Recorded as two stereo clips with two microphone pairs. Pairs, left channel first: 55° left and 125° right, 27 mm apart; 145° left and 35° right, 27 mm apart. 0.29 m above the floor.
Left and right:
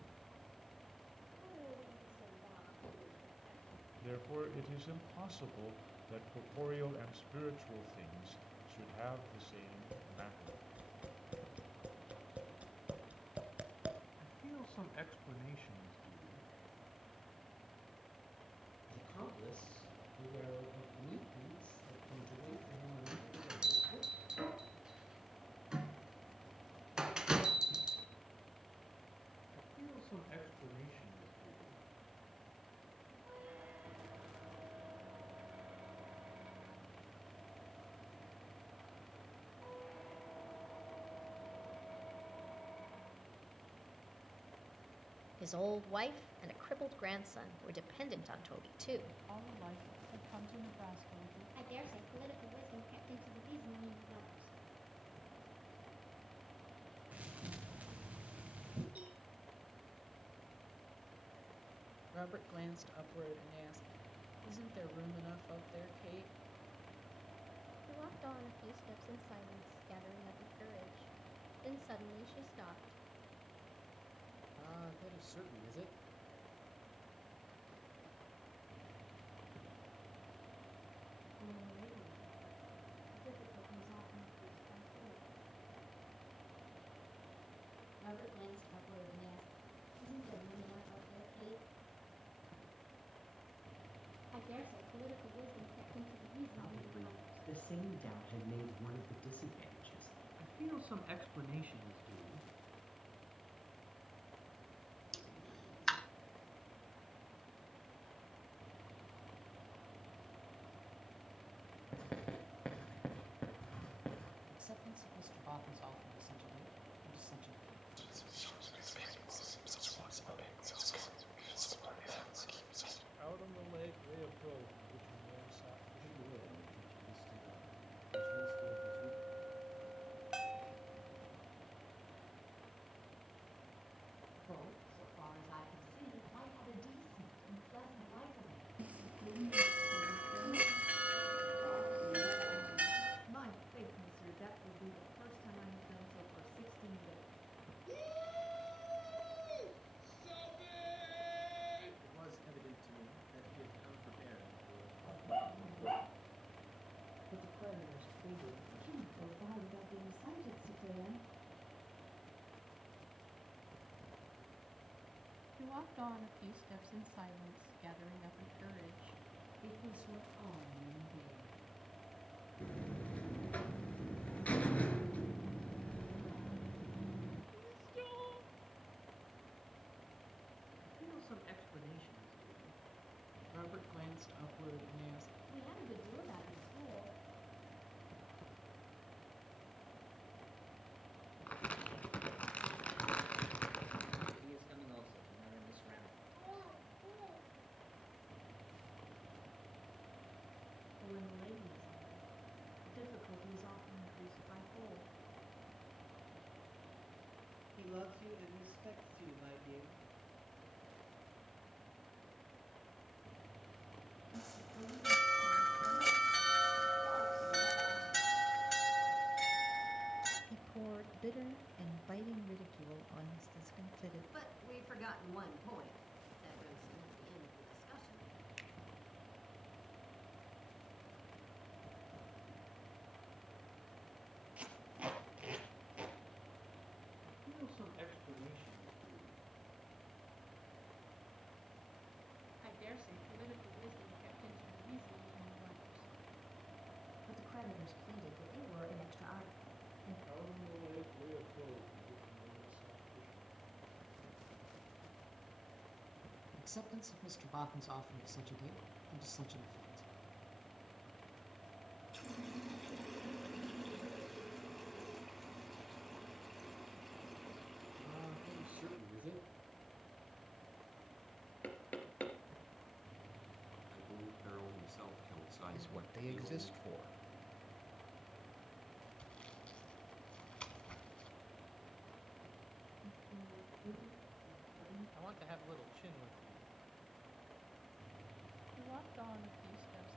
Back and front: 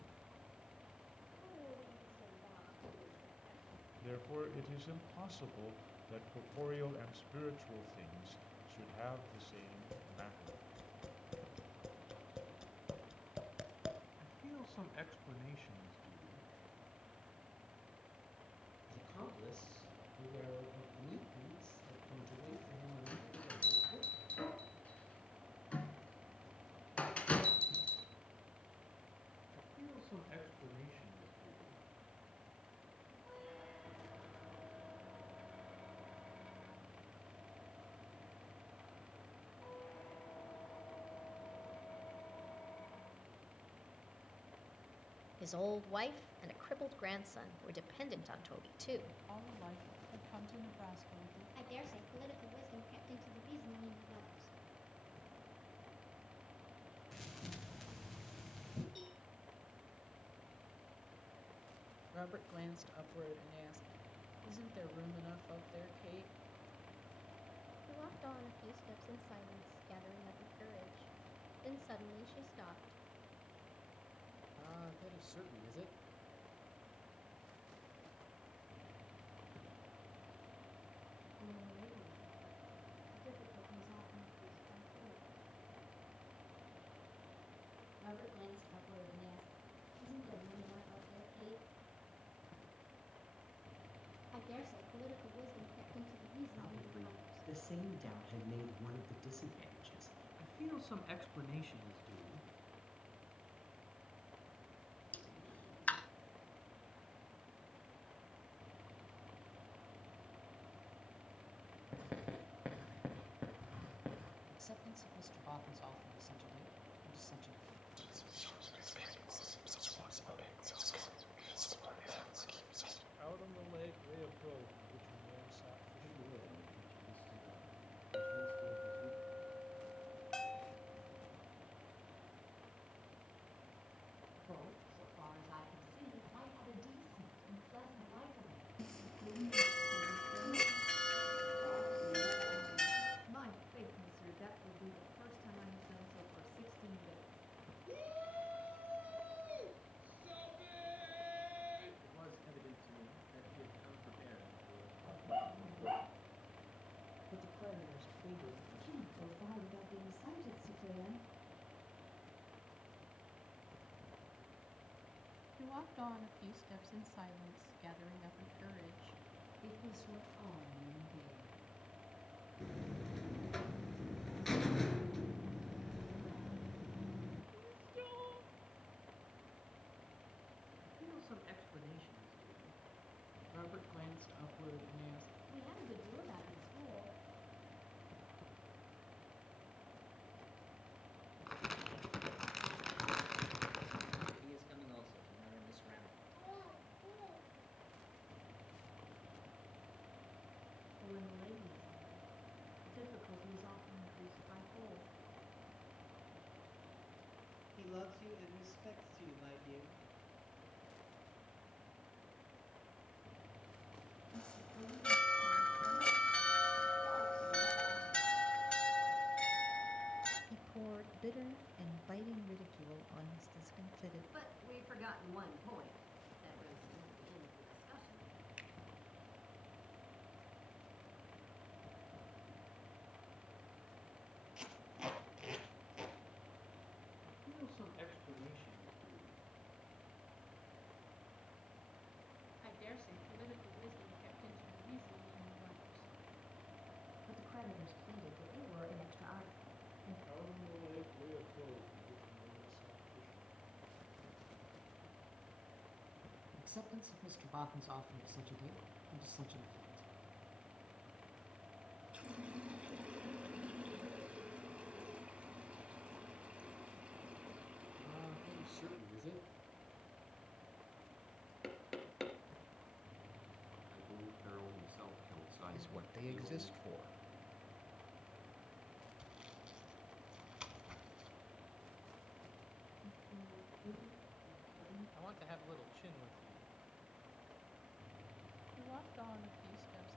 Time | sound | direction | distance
1.3 | a woman speaking | 175° right | 7 m
2.6 | footsteps | 35° left | 5 m
4.0 | a man speaking | 140° right | 1.4 m
9.9 | tapping | 95° right | 2.0 m
14.2 | a man speaking | 75° left | 1.4 m
18.9 | a woman speaking | 90° left | 5.5 m
23.1 | a bell | 175° left | 3 m
29.5 | a man speaking | 5° left | 6.5 m
33.2 | a squeak | 105° right | 0.6 m
39.6 | a squeak | 130° left | 1.9 m
45.4 | a woman speaking | 115° right | 1.0 m
49.3 | a woman speaking | 130° right | 1.5 m
51.5 | a woman speaking | 130° right | 5.5 m
57.1 | a thud | 135° right | 8.5 m
59.0 | a cowbell | 130° right | 8.5 m
62.1 | a woman speaking | 60° right | 1.1 m
67.9 | a woman speaking | straight behind | 1.0 m
74.6 | a man speaking | 50° right | 1.0 m
81.4 | a woman speaking | 45° left | 5 m
88.0 | a woman speaking | 5° left | 9.5 m
94.3 | a woman speaking | 120° right | 9 m
96.6 | a woman speaking | 70° left | 4.5 m
100.4 | a man speaking | 130° right | 3 m
105.1 | a pop | 130° left | 1.3 m
111.9 | writing | 5° left | 5.5 m
114.5 | a man speaking | 145° right | 2.5 m
118.0 | whispering | 35° right | 1.1 m
123.2 | a man speaking | 130° right | 0.9 m
126.0 | a man speaking | 150° left | 3.5 m
128.1 | a clink | 85° right | 0.7 m
130.3 | a bell | 170° right | 0.8 m
134.4 | a woman speaking | 15° left | 9 m
138.8 | a chime | 150° right | 1.5 m
143.3 | a woman speaking | 90° left | 3.5 m
147.9 | a shout | 25° right | 5 m
152.0 | a man speaking | 140° left | 4 m
155.1 | a dog barking | 5° right | 5 m
157.3 | a woman speaking | 120° right | 8 m
158.7 | a woman speaking | 130° right | 7 m
165.6 | a woman speaking | 100° right | 1.7 m
169.6 | a woman speaking | 130° right | 3.5 m
172.6 | a buzzer | 65° left | 2.5 m
177.5 | crying | 35° right | 1.0 m
180.8 | a man speaking | 10° left | 4 m
183.5 | a woman speaking | 160° left | 2.5 m
185.5 | a woman speaking | 25° left | 2 m
191.5 | crumpling | 65° left | 2 m
194.4 | a man speaking | 105° right | 6 m
196.3 | a child speaking | 170° right | 7 m
201.0 | a woman speaking | 5° right | 4 m
207.8 | a man speaking | 135° right | 5.5 m
214.3 | a chime | 135° left | 1.7 m
220.5 | a woman speaking | 50° left | 1.0 m
224.3 | a woman speaking | 15° right | 4 m
228.6 | a finger snap | 40° right | 1.7 m
234.6 | tape being pulled | 100° right | 4.5 m
237.2 | a man speaking | 165° right | 9 m
242.6 | a woman speaking | 170° right | 4 m
247.3 | a woman speaking | 40° right | 3 m
250.3 | a man speaking | 140° right | 5 m
256.6 | a man speaking | 25° right | 2.5 m
262.1 | a running tap | 35° right | 1.3 m
268.0 | a man speaking | 115° right | 4.5 m
271.6 | knocking | 70° left | 3 m
273.9 | a man speaking | 40° right | 3 m
275.7 | a man speaking | 35° right | 1.1 m
279.2 | sawing | 15° left | 1.7 m
283.0 | a woman speaking | 160° right | 6.5 m
285.1 | a man speaking | 140° right | 1.0 m
288.8 | a woman speaking | 115° right | 1.5 m